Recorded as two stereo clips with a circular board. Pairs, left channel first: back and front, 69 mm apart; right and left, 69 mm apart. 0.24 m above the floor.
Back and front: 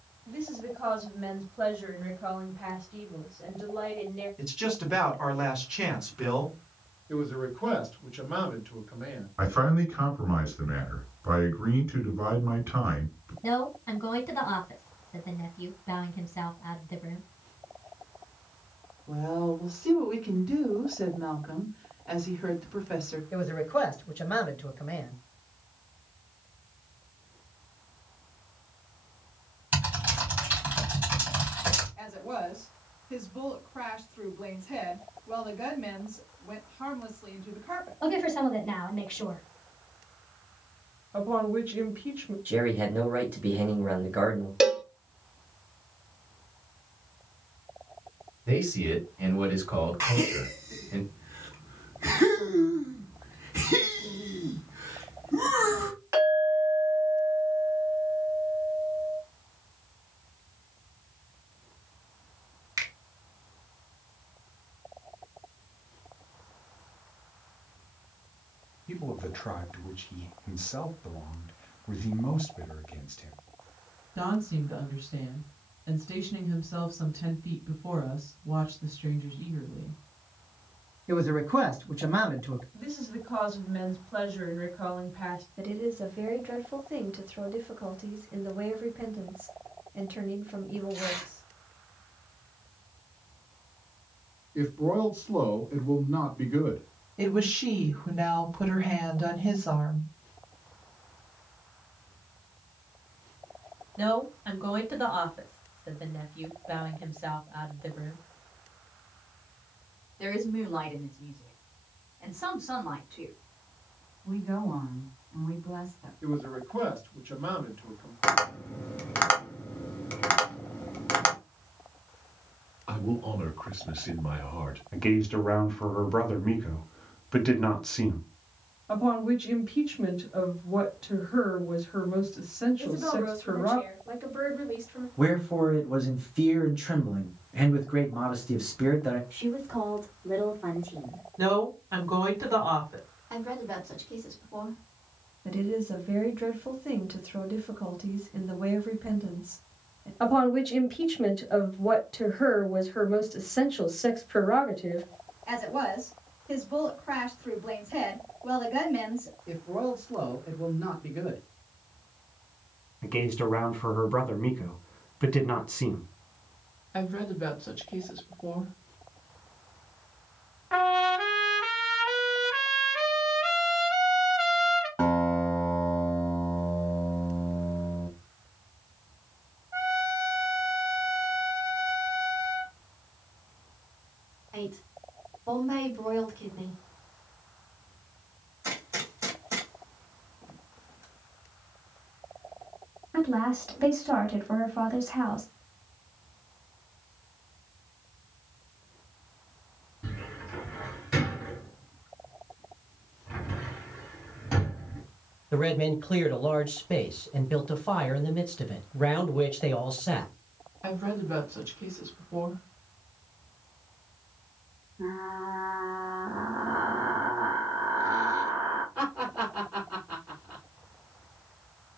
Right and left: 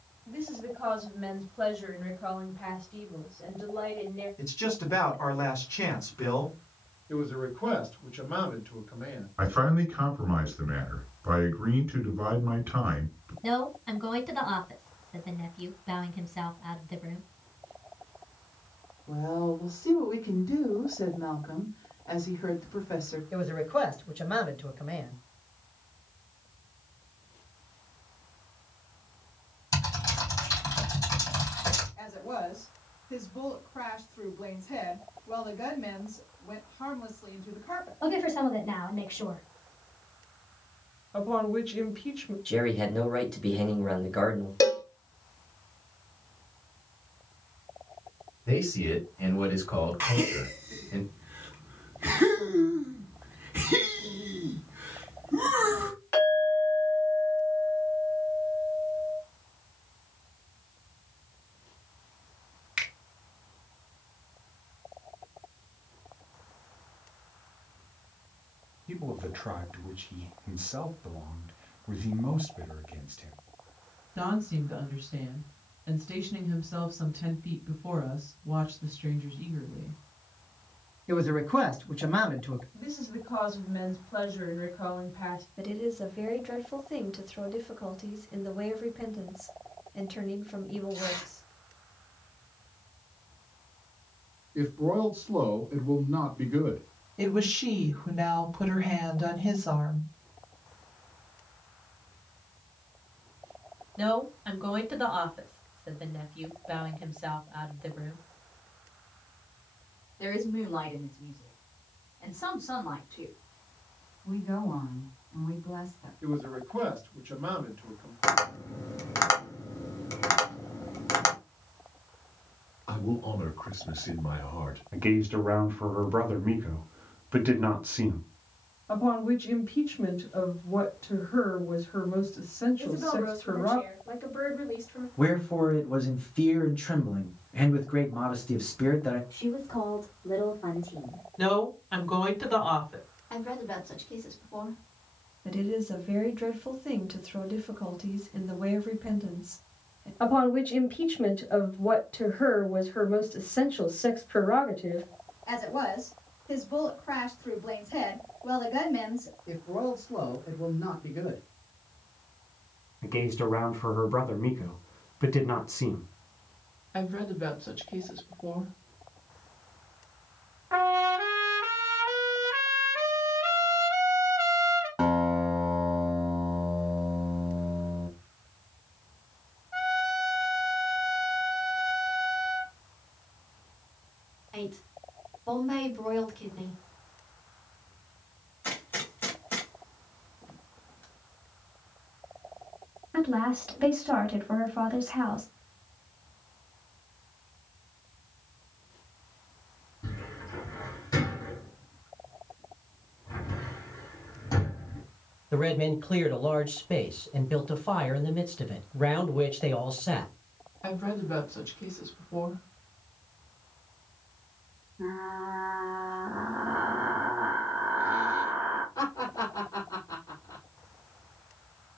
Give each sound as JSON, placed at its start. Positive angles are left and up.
{"t": 0.3, "sound": "a woman speaking", "azimuth_deg": 55, "distance_m": 1.7}
{"t": 4.4, "sound": "a man speaking", "azimuth_deg": -75, "distance_m": 1.9}
{"t": 7.1, "sound": "a man speaking", "azimuth_deg": -75, "distance_m": 1.5}
{"t": 9.4, "sound": "a man speaking", "azimuth_deg": 40, "distance_m": 2.0}
{"t": 13.4, "sound": "a woman speaking", "azimuth_deg": -170, "distance_m": 1.1}
{"t": 19.1, "sound": "a woman speaking", "azimuth_deg": -80, "distance_m": 2.5}
{"t": 23.3, "sound": "a man speaking", "azimuth_deg": -140, "distance_m": 1.0}
{"t": 29.7, "sound": "typing on a keyboard", "azimuth_deg": -60, "distance_m": 3.0}
{"t": 32.0, "sound": "a woman speaking", "azimuth_deg": -70, "distance_m": 2.0}
{"t": 38.0, "sound": "a woman speaking", "azimuth_deg": -105, "distance_m": 2.0}
{"t": 41.1, "sound": "a woman speaking", "azimuth_deg": -5, "distance_m": 1.0}
{"t": 42.5, "sound": "a man speaking", "azimuth_deg": -10, "distance_m": 1.0}
{"t": 44.6, "sound": "a cowbell", "azimuth_deg": -75, "distance_m": 0.6}
{"t": 48.5, "sound": "a man speaking", "azimuth_deg": -55, "distance_m": 2.5}
{"t": 50.0, "sound": "a gasp", "azimuth_deg": 40, "distance_m": 1.9}
{"t": 56.1, "sound": "a clink", "azimuth_deg": -40, "distance_m": 2.0}
{"t": 62.8, "sound": "a finger snap", "azimuth_deg": 20, "distance_m": 1.5}
{"t": 68.9, "sound": "a man speaking", "azimuth_deg": 130, "distance_m": 1.0}
{"t": 74.2, "sound": "a woman speaking", "azimuth_deg": 30, "distance_m": 2.0}
{"t": 81.1, "sound": "a man speaking", "azimuth_deg": -20, "distance_m": 2.0}
{"t": 82.7, "sound": "a woman speaking", "azimuth_deg": -85, "distance_m": 3.5}
{"t": 85.6, "sound": "a woman speaking", "azimuth_deg": 0, "distance_m": 1.0}
{"t": 90.9, "sound": "tearing paper", "azimuth_deg": -80, "distance_m": 2.0}
{"t": 94.5, "sound": "a man speaking", "azimuth_deg": 45, "distance_m": 1.9}
{"t": 97.2, "sound": "a woman speaking", "azimuth_deg": 30, "distance_m": 1.1}
{"t": 104.0, "sound": "a woman speaking", "azimuth_deg": 35, "distance_m": 1.2}
{"t": 110.2, "sound": "a woman speaking", "azimuth_deg": -70, "distance_m": 2.0}
{"t": 114.2, "sound": "a woman speaking", "azimuth_deg": -55, "distance_m": 2.5}
{"t": 116.2, "sound": "a man speaking", "azimuth_deg": 45, "distance_m": 1.3}
{"t": 118.2, "sound": "tapping", "azimuth_deg": -115, "distance_m": 1.0}
{"t": 122.9, "sound": "a man speaking", "azimuth_deg": -70, "distance_m": 3.0}
{"t": 124.9, "sound": "a man speaking", "azimuth_deg": 105, "distance_m": 1.1}
{"t": 128.9, "sound": "a woman speaking", "azimuth_deg": -75, "distance_m": 1.2}
{"t": 132.8, "sound": "a woman speaking", "azimuth_deg": -45, "distance_m": 2.0}
{"t": 135.2, "sound": "a man speaking", "azimuth_deg": -60, "distance_m": 1.1}
{"t": 139.3, "sound": "a woman speaking", "azimuth_deg": -75, "distance_m": 3.0}
{"t": 141.4, "sound": "a woman speaking", "azimuth_deg": -10, "distance_m": 1.6}
{"t": 143.3, "sound": "a woman speaking", "azimuth_deg": -40, "distance_m": 2.0}
{"t": 145.4, "sound": "a woman speaking", "azimuth_deg": 25, "distance_m": 1.1}
{"t": 150.2, "sound": "a woman speaking", "azimuth_deg": -100, "distance_m": 1.0}
{"t": 155.5, "sound": "a woman speaking", "azimuth_deg": -65, "distance_m": 3.0}
{"t": 159.5, "sound": "a man speaking", "azimuth_deg": -70, "distance_m": 3.0}
{"t": 163.0, "sound": "a man speaking", "azimuth_deg": -110, "distance_m": 1.5}
{"t": 166.9, "sound": "a woman speaking", "azimuth_deg": -135, "distance_m": 1.6}
{"t": 170.7, "sound": "a trumpet", "azimuth_deg": 85, "distance_m": 0.7}
{"t": 175.0, "sound": "a guitar", "azimuth_deg": 155, "distance_m": 1.2}
{"t": 179.7, "sound": "a trumpet", "azimuth_deg": 0, "distance_m": 0.5}
{"t": 184.5, "sound": "a woman speaking", "azimuth_deg": -5, "distance_m": 1.9}
{"t": 188.6, "sound": "a gunshot", "azimuth_deg": -35, "distance_m": 2.0}
{"t": 193.1, "sound": "a woman speaking", "azimuth_deg": 35, "distance_m": 1.6}
{"t": 200.0, "sound": "a cupboard door", "azimuth_deg": -90, "distance_m": 3.5}
{"t": 205.5, "sound": "a man speaking", "azimuth_deg": -130, "distance_m": 1.0}
{"t": 210.8, "sound": "a woman speaking", "azimuth_deg": -45, "distance_m": 2.0}
{"t": 215.0, "sound": "frying", "azimuth_deg": 35, "distance_m": 1.4}
{"t": 218.9, "sound": "laughter", "azimuth_deg": -70, "distance_m": 3.0}